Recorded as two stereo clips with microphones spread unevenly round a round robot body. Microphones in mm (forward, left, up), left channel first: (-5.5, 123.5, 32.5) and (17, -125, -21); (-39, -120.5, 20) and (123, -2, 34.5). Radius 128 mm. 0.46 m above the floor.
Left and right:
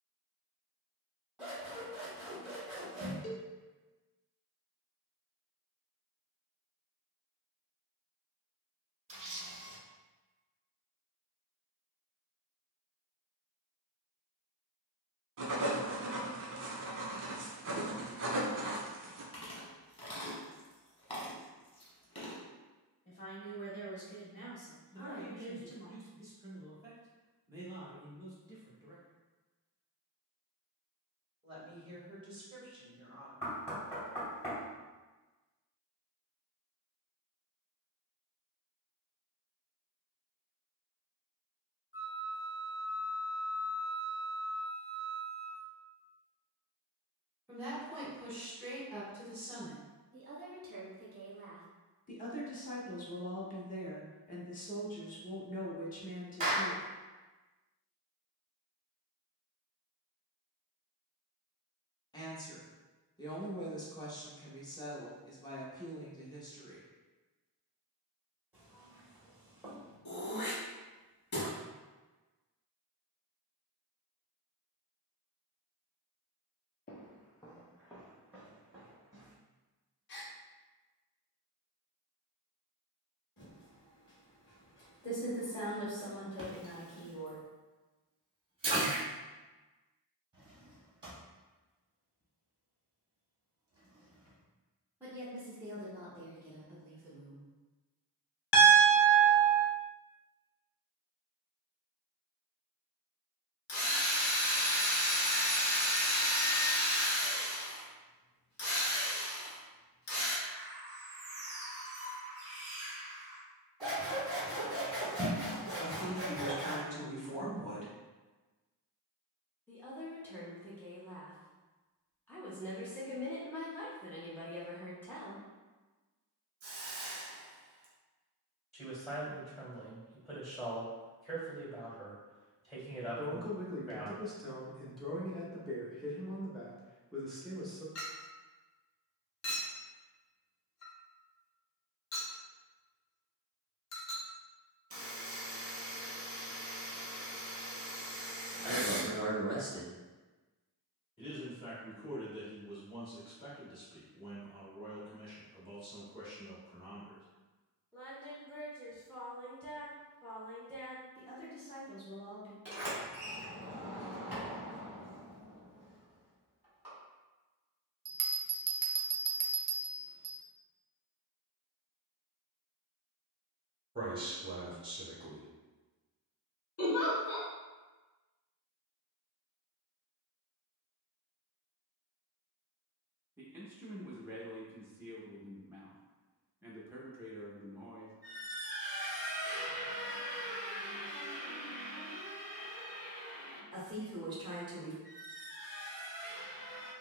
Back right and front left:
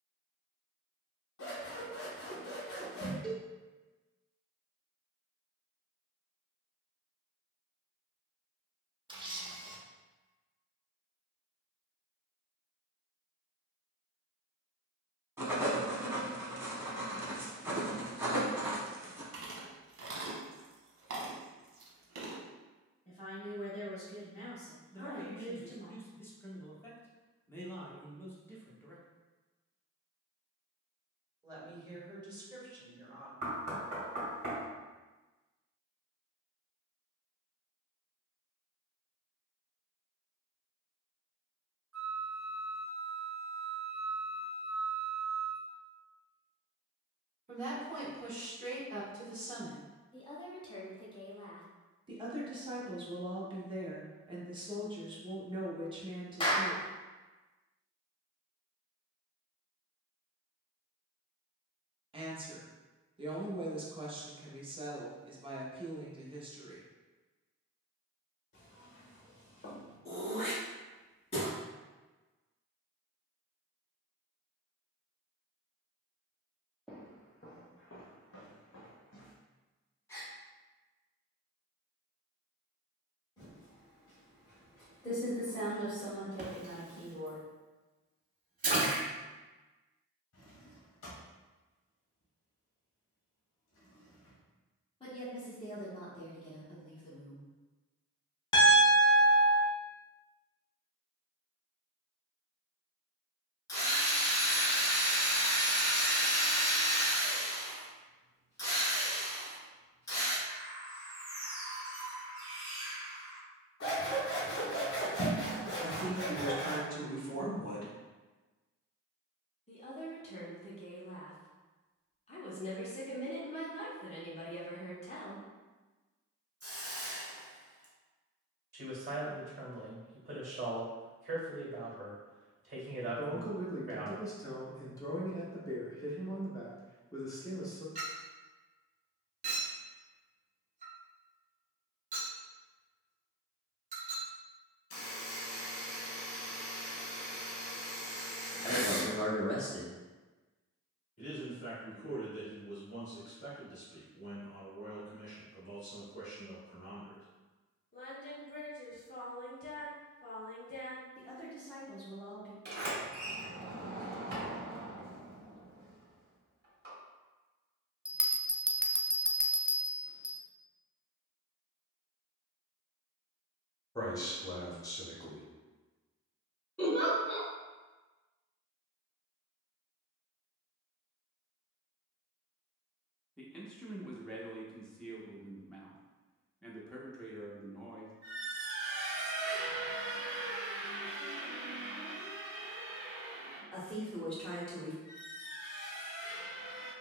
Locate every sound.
1.4 s scissors: 170° right, 1.1 m
3.2 s a cowbell: 145° left, 0.5 m
9.1 s a camera shutter: 30° right, 0.9 m
15.4 s writing: 40° right, 0.9 m
19.3 s chewing: 25° left, 0.9 m
23.1 s a woman speaking: 160° left, 1.5 m
24.9 s a man speaking: 90° right, 0.9 m
31.4 s a woman speaking: 35° right, 1.7 m
33.4 s knocking: 10° left, 2.0 m
41.9 s a flute: 35° left, 1.1 m
47.5 s a woman speaking: 10° right, 1.7 m
50.1 s a woman speaking: 95° right, 1.1 m
52.1 s a woman speaking: 60° left, 0.7 m
56.4 s a clap: 100° right, 1.1 m
62.1 s a woman speaking: 15° left, 0.7 m
68.5 s knocking: 160° right, 1.2 m
70.0 s throat clearing: 150° left, 1.2 m
76.9 s footsteps: 120° left, 0.6 m; by 79.4 s 165° right, 1.8 m
80.1 s a gasp: 145° left, 0.6 m
83.4 s typing on a keyboard: 145° left, 1.2 m
86.4 s a splash: 15° right, 1.2 m
90.3 s a drawer: 155° right, 1.3 m
95.0 s a woman speaking: 130° right, 0.9 m
98.5 s a piano: 150° left, 0.6 m
103.7 s a drill: 150° left, 1.3 m
110.5 s a bird: 30° right, 1.1 m
113.8 s scissors: 170° right, 1.9 m
115.8 s a woman speaking: 30° left, 1.5 m
119.7 s a woman speaking: 170° right, 0.9 m
126.6 s a hiss: 50° right, 1.3 m
128.7 s a man speaking: 5° left, 1.9 m
133.2 s a man speaking: 140° right, 0.7 m
137.9 s a clink: 80° left, 0.7 m
144.9 s a buzzer: 160° right, 1.7 m
148.6 s a man speaking: 75° right, 0.8 m
151.2 s a man speaking: 170° left, 1.5 m
157.9 s singing: 170° right, 0.7 m
161.2 s a woman speaking: 155° left, 1.0 m
162.7 s a sliding door: 5° right, 1.5 m
168.1 s a bell: 50° right, 0.6 m
173.9 s a man speaking: 95° right, 1.2 m
176.8 s a giggle: 135° left, 1.1 m
183.4 s a man speaking: 75° right, 0.7 m
188.2 s a squeak: 30° left, 0.9 m
193.7 s a woman speaking: 70° right, 1.2 m
195.0 s a squeak: 175° right, 1.3 m